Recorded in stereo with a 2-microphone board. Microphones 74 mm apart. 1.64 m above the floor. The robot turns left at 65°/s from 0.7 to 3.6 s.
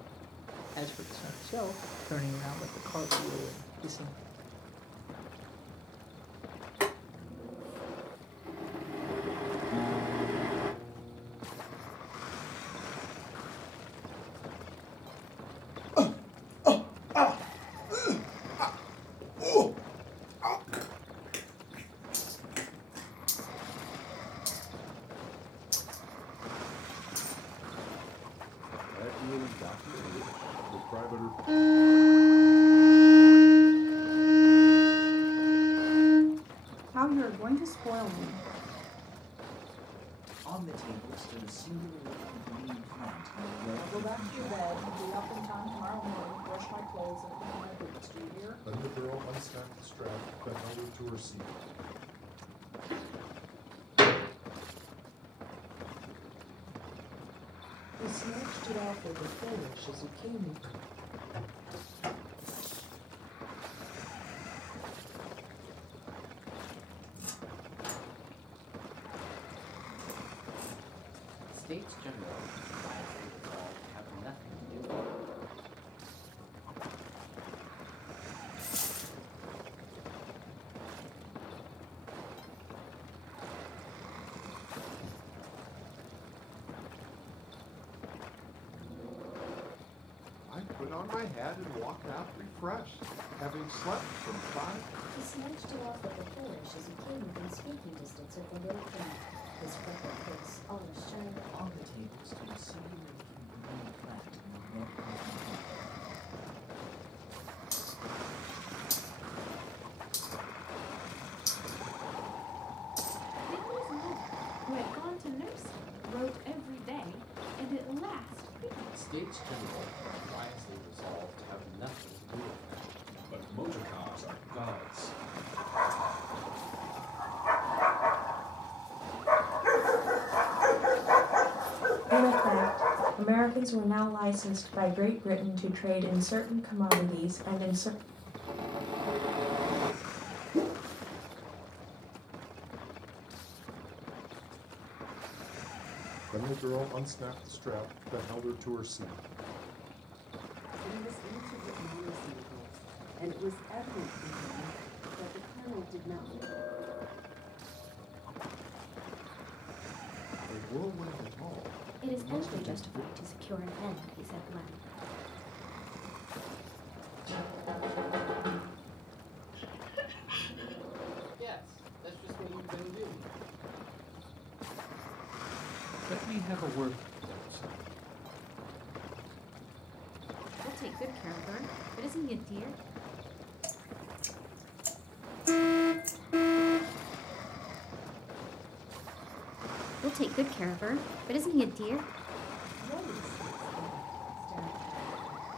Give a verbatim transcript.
As for the sun itself, turning around with the cartwheel and kissing. Tom, you're going to spoil me. On the table stood a singular green plant. I'll go back to your bed and be up in time tomorrow morning, brush my clothes, and put on my boots. Do you hear? Then the girl unsnapped the strap, bent over to her seat. He snatched it off with a flourish as it came in. States General have nothing to do with it. I put on my hat and walked out refreshed, having slept from five. He snatched it off with a flourish as he came within speaking distance of the little plant. His freckled face almost shining. On the table stood a singular green plant in the red cosmetic. Nicholas Miller, who had gone to nursing, wrote every day, and at last printed. States General wisely resolved to have nothing to do with it. But motor cars are gods. In effect, Americans were now licensed by Great Britain to trade in certain commodities and in certain... Then the girl unsnapped the strap that held her to her seat. It was into the vehicle, and it was evident to him that the colonel did not know. A whirlwind at all. It is amply justified to secure an end, he said blandly. Yes, that's just what you've been doing. Let me have a word with them, sir. We'll take good care of her, but isn't he a dear? We'll take good care of her, but isn't he a dear?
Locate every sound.
0.8 s a man speaking: 135° left, 0.6 m; by 4.1 s 50° right, 0.6 m
3.1 s a snare drum: 55° right (ahead or behind), 1.9 m; by 3.3 s 65° right (ahead or behind), 1.9 m
6.8 s boiling: 20° right (ahead or behind), 2.5 m
9.7 s a guitar: 20° right (ahead or behind), 1.6 m
16.0 s a shout: 35° left (ahead or behind), 0.7 m
20.7 s chewing: 15° right (ahead or behind), 3 m
22.1 s a dropped coin: 25° right (ahead or behind), 1.5 m
28.9 s a man speaking: 45° left (ahead or behind), 0.5 m
31.5 s a violin: 45° right (ahead or behind), 0.5 m
36.9 s a woman speaking: 40° right (ahead or behind), 0.8 m
40.4 s a man speaking: centre (ahead or behind), 1.9 m
43.8 s a woman speaking: 45° right (ahead or behind), 1.9 m
48.6 s a man speaking: 70° right (ahead or behind), 1.6 m
52.9 s a door slam: 70° right (ahead or behind), 1.8 m
58.0 s a woman speaking: 65° right (ahead or behind), 1.3 m
60.6 s running footsteps: 40° left (ahead or behind), 3 m; by 62.2 s 20° left (ahead or behind), 2 m
62.4 s a dropped coin: 10° left (ahead or behind), 2.5 m
67.0 s a cupboard door: 20° left (ahead or behind), 0.7 m
71.5 s a man speaking: 20° right (ahead or behind), 1.1 m
74.9 s an explosion: 20° left (ahead or behind), 1.1 m
78.6 s a dropped coin: 5° left (ahead or behind), 0.9 m
85.0 s an explosion: 55° left (ahead or behind), 1.2 m
90.5 s a man speaking: 15° left (ahead or behind), 0.7 m
95.1 s a woman speaking: 45° left (ahead or behind), 1.8 m
101.5 s a man speaking: 70° right (ahead or behind), 1.6 m
107.7 s a dropped coin: 45° left (ahead or behind), 2.5 m
113.5 s a woman speaking: 5° right (ahead or behind), 1.3 m
118.9 s a man speaking: 85° right, 1.9 m
123.3 s a man speaking: 10° right (ahead or behind), 2.5 m
125.6 s a dog barking: 40° left (ahead or behind), 1.4 m
132.1 s a woman speaking: 55° right (ahead or behind), 2.0 m
136.9 s boiling: 80° right, 0.7 m
140.5 s a whoosh: 45° right (ahead or behind), 1.0 m
146.3 s a man speaking: 60° right (ahead or behind), 0.6 m
150.8 s a woman speaking: 45° right (ahead or behind), 0.8 m
156.4 s a chime: 25° left (ahead or behind), 2.5 m
160.4 s a man speaking: 60° left (ahead or behind), 0.6 m
162.0 s a woman speaking: 5° right (ahead or behind), 1.1 m
167.3 s knocking: 65° right (ahead or behind), 1.4 m
169.6 s laughter: 60° left (ahead or behind), 0.9 m
171.4 s a man speaking: 70° right (ahead or behind), 1.9 m
176.1 s a man speaking: 25° right (ahead or behind), 0.6 m
180.6 s a woman speaking: 5° left (ahead or behind), 0.8 m
183.6 s dripping: 25° right (ahead or behind), 0.5 m
185.5 s an alarm: 25° right (ahead or behind), 2 m
190.0 s a woman speaking: 5° left (ahead or behind), 0.6 m
192.8 s a woman speaking: 35° left (ahead or behind), 1.8 m